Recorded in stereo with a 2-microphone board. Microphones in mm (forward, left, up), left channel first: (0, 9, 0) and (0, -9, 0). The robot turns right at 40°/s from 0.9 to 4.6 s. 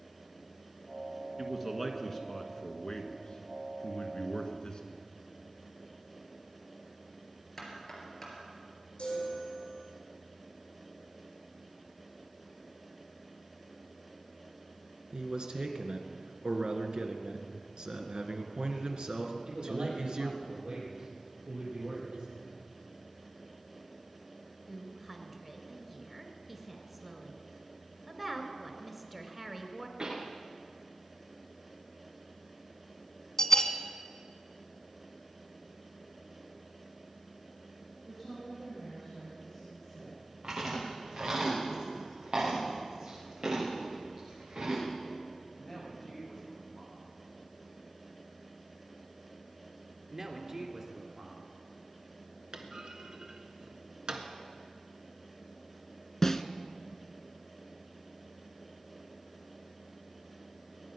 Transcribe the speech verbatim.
It was a likely spot for waiters who would be worth a visit. He was taking it, or rather getting it, Zeb having appointed himself to an easier for waiters who would be worth it. Two hundred a year, he said slowly. About what Mister Harry Wharton. No, indeed, was the reply.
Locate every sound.
1.4 s a man speaking: 10° right, 1.6 m; by 4.8 s 120° left, 1.6 m
7.6 s knocking: 15° left (ahead or behind), 3.5 m
9.0 s a chime: 55° left (ahead or behind), 5.5 m
15.1 s a man speaking: 55° right (ahead or behind), 1.8 m
19.4 s a man speaking: 70° right (ahead or behind), 5.5 m
24.7 s a woman speaking: 10° right (ahead or behind), 1.8 m
30.0 s a pop: 45° right (ahead or behind), 5.5 m
33.4 s a bell: 30° left (ahead or behind), 1.0 m
38.1 s a woman speaking: 5° right (ahead or behind), 6 m
40.4 s chewing: 70° right (ahead or behind), 6.5 m
45.6 s a woman speaking: centre (ahead or behind), 7 m
50.1 s a woman speaking: 30° right (ahead or behind), 2.5 m
52.5 s a clunk: 50° right (ahead or behind), 1.4 m
56.2 s a snare drum: 20° left (ahead or behind), 0.7 m